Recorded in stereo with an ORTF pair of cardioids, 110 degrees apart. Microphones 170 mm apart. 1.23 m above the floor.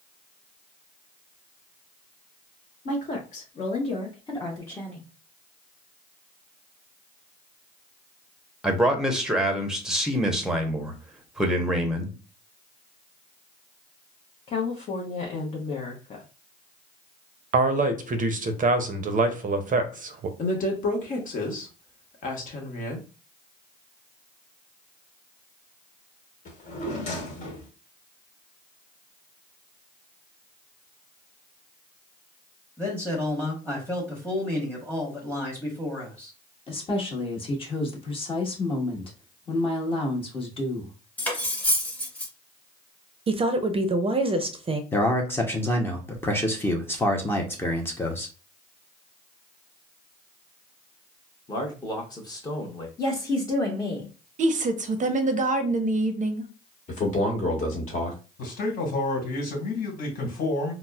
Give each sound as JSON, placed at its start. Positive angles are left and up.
{"t": 2.9, "sound": "a woman speaking", "azimuth_deg": 50, "distance_m": 1.4}
{"t": 8.6, "sound": "a man speaking", "azimuth_deg": -5, "distance_m": 0.8}
{"t": 14.5, "sound": "a woman speaking", "azimuth_deg": 40, "distance_m": 0.9}
{"t": 17.5, "sound": "a man speaking", "azimuth_deg": -55, "distance_m": 0.6}
{"t": 20.4, "sound": "a woman speaking", "azimuth_deg": 55, "distance_m": 1.3}
{"t": 26.4, "sound": "a drawer", "azimuth_deg": 50, "distance_m": 1.5}
{"t": 32.8, "sound": "a man speaking", "azimuth_deg": 10, "distance_m": 1.3}
{"t": 36.7, "sound": "a woman speaking", "azimuth_deg": 30, "distance_m": 1.3}
{"t": 41.2, "sound": "cutlery clinking", "azimuth_deg": 10, "distance_m": 1.0}
{"t": 43.3, "sound": "a woman speaking", "azimuth_deg": -35, "distance_m": 0.6}
{"t": 44.9, "sound": "a man speaking", "azimuth_deg": 15, "distance_m": 0.8}
{"t": 51.5, "sound": "a man speaking", "azimuth_deg": 20, "distance_m": 1.0}
{"t": 53.0, "sound": "a woman speaking", "azimuth_deg": 20, "distance_m": 1.0}
{"t": 54.4, "sound": "a woman speaking", "azimuth_deg": -50, "distance_m": 0.6}
{"t": 56.9, "sound": "a man speaking", "azimuth_deg": 45, "distance_m": 1.5}
{"t": 58.4, "sound": "a man speaking", "azimuth_deg": 60, "distance_m": 1.8}